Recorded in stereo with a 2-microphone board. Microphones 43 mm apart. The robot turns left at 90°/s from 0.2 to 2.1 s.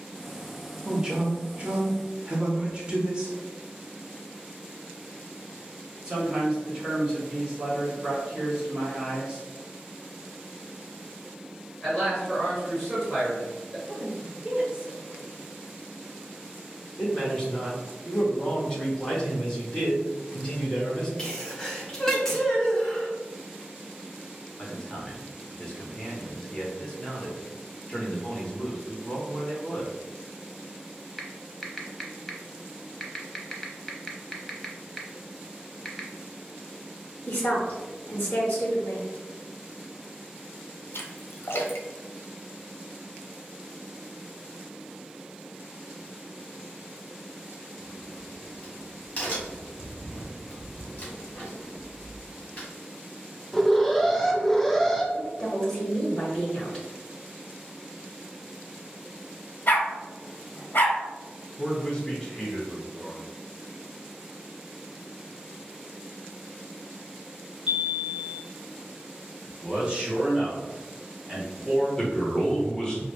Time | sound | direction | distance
0.8 | a man speaking | 10° right (ahead or behind) | 0.8 m
6.0 | a man speaking | 15° right (ahead or behind) | 1.1 m
11.8 | a man speaking | centre (ahead or behind) | 1.5 m
13.9 | a woman speaking | 20° right (ahead or behind) | 0.9 m
17.0 | a man speaking | 20° left (ahead or behind) | 1.3 m
21.2 | a sneeze | 15° left (ahead or behind) | 0.8 m
24.6 | a man speaking | 25° left (ahead or behind) | 0.9 m
31.2 | typing on a keyboard | 5° left (ahead or behind) | 0.6 m
37.3 | a woman speaking | 35° left (ahead or behind) | 1.0 m
40.9 | a splash | 70° left (ahead or behind) | 0.7 m
47.8 | a crack | 30° left (ahead or behind) | 1.9 m
53.5 | an alarm | 10° left (ahead or behind) | 0.8 m
55.1 | a woman speaking | centre (ahead or behind) | 1.3 m
59.7 | a dog barking | 50° left (ahead or behind) | 0.7 m
61.6 | a man speaking | 15° left (ahead or behind) | 1.5 m
67.7 | a chime | 10° right (ahead or behind) | 1.1 m
69.5 | a man speaking | 20° right (ahead or behind) | 1.6 m
72.0 | a man speaking | 15° left (ahead or behind) | 1.0 m